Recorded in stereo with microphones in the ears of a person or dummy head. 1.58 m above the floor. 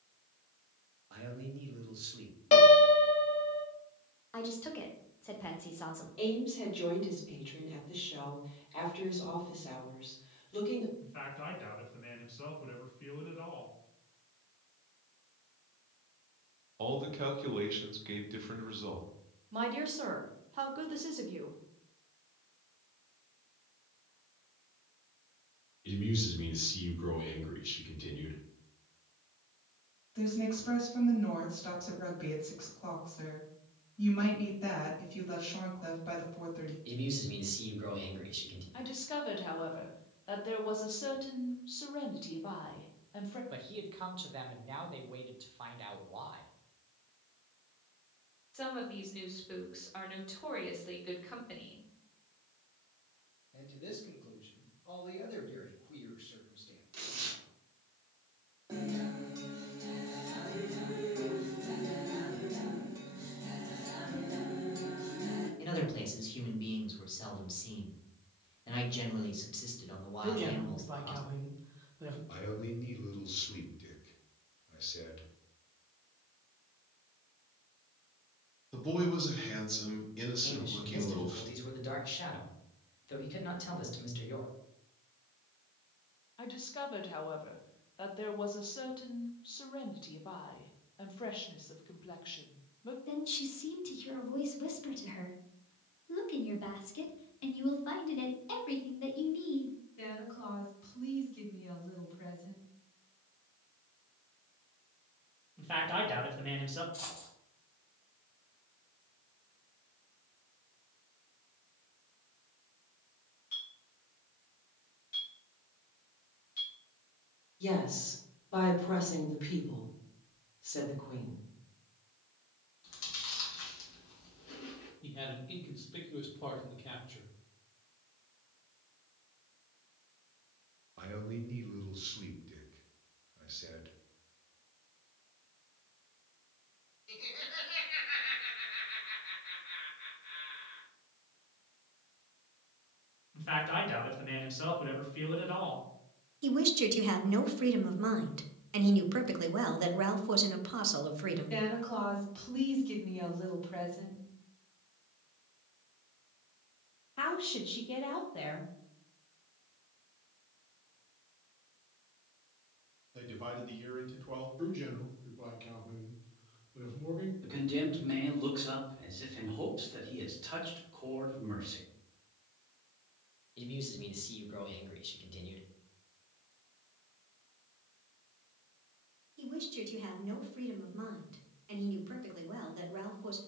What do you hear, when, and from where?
1.1 s a man speaking: 80° right, 0.9 m
2.5 s a piano: 35° left (ahead or behind), 0.7 m
4.3 s a woman speaking: 10° left (ahead or behind), 0.7 m
6.2 s a woman speaking: 40° left (ahead or behind), 1.4 m
11.0 s a man speaking: 60° left (ahead or behind), 1.9 m
16.8 s a man speaking: 45° right (ahead or behind), 0.7 m
19.5 s a woman speaking: 40° right (ahead or behind), 0.6 m
25.8 s a man speaking: 85° left, 2.0 m
30.1 s a woman speaking: 35° left (ahead or behind), 2 m
36.9 s a man speaking: 85° right, 1.5 m
38.7 s a woman speaking: 20° left (ahead or behind), 0.6 m
43.5 s a man speaking: 30° right (ahead or behind), 0.5 m
48.5 s a woman speaking: 5° left (ahead or behind), 1.0 m
53.5 s a man speaking: 75° left (ahead or behind), 1.1 m
56.9 s tearing paper: 85° right, 1.3 m
58.7 s a guitar: 20° right (ahead or behind), 0.9 m
65.6 s a man speaking: 25° left (ahead or behind), 1.1 m
70.2 s a man speaking: 15° right (ahead or behind), 0.8 m
72.3 s a man speaking: 55° left (ahead or behind), 1.3 m
78.7 s a man speaking: centre (ahead or behind), 0.8 m
80.4 s a man speaking: 55° left (ahead or behind), 1.2 m
86.4 s a woman speaking: 25° left (ahead or behind), 0.5 m
93.1 s a woman speaking: 75° left (ahead or behind), 1.1 m
100.0 s a woman speaking: 70° left (ahead or behind), 1.9 m
105.6 s a man speaking: 5° right (ahead or behind), 0.9 m
106.9 s a dropped coin: 15° left (ahead or behind), 1.3 m
113.5 s a clink: 50° left (ahead or behind), 1.5 m
117.6 s a woman speaking: 80° left, 1.6 m
122.8 s chewing: 85° left, 1.1 m
125.0 s a man speaking: 25° left (ahead or behind), 0.9 m
131.0 s a man speaking: 50° right (ahead or behind), 0.6 m
137.1 s laughter: 70° left (ahead or behind), 1.9 m
143.3 s a man speaking: 70° left (ahead or behind), 1.5 m
146.4 s a woman speaking: 80° right, 0.6 m
151.5 s a woman speaking: 5° left (ahead or behind), 1.2 m
157.2 s a woman speaking: 25° left (ahead or behind), 0.6 m
163.1 s a man speaking: 30° right (ahead or behind), 1.1 m
164.6 s a man speaking: 25° right (ahead or behind), 1.3 m
167.4 s a man speaking: 20° right (ahead or behind), 1.5 m
173.6 s a man speaking: 30° left (ahead or behind), 0.7 m
179.4 s a woman speaking: 85° right, 1.3 m